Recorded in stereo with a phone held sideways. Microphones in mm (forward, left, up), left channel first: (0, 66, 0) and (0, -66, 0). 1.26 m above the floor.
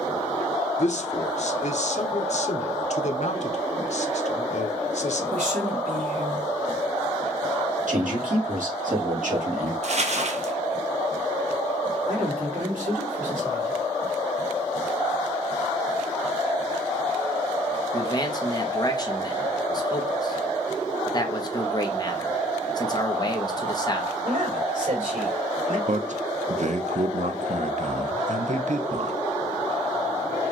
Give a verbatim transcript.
This force is somewhat similar to the mounted force system of society. We shouldn't be here. Change your keepers, said Lord Cheltenham. I don't think I'm suited for society. To advance in that direction, then, was hopeless. But that was no great matter, since our way was to the south. Yeah, said she. But they could not carry it down, and they did not.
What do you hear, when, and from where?
0.8 s a man speaking: 60° left (ahead or behind), 0.8 m
5.3 s a woman speaking: 75° right (ahead or behind), 1.8 m
7.9 s a man speaking: 75° right (ahead or behind), 2 m
9.8 s crumpling: 55° right (ahead or behind), 0.8 m
12.1 s a man speaking: 80° right, 3 m
17.9 s a man speaking: 30° left (ahead or behind), 1.1 m
24.2 s a man speaking: 70° right (ahead or behind), 3 m
25.9 s a man speaking: 65° right (ahead or behind), 0.6 m